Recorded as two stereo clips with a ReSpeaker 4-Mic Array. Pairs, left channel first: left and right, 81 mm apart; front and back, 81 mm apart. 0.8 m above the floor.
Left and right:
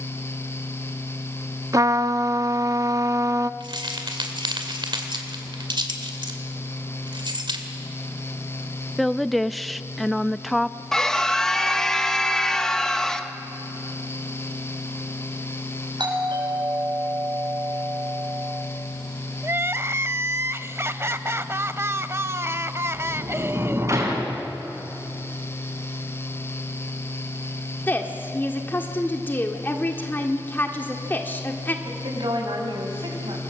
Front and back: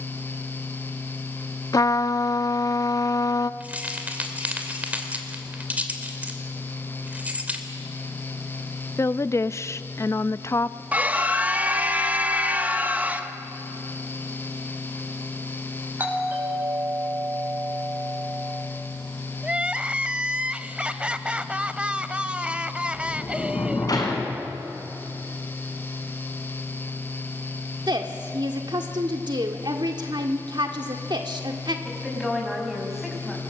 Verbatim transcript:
Fill the dish, and on the top, this he is accustomed to do every time he catches a fish of any. It's been going on nearly six months.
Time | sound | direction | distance
1.7 | a trumpet | 45° right | 0.5 m
3.6 | keys jangling | 110° right | 2.5 m
9.0 | a woman speaking | straight ahead | 0.5 m
10.9 | a scream | 160° left | 1.1 m
16.0 | a doorbell | 115° right | 6.5 m
19.4 | crying | 115° right | 0.7 m
22.9 | a sliding door | 40° right | 5 m
27.9 | a woman speaking | 155° left | 1.6 m
31.9 | a woman speaking | 95° right | 4.5 m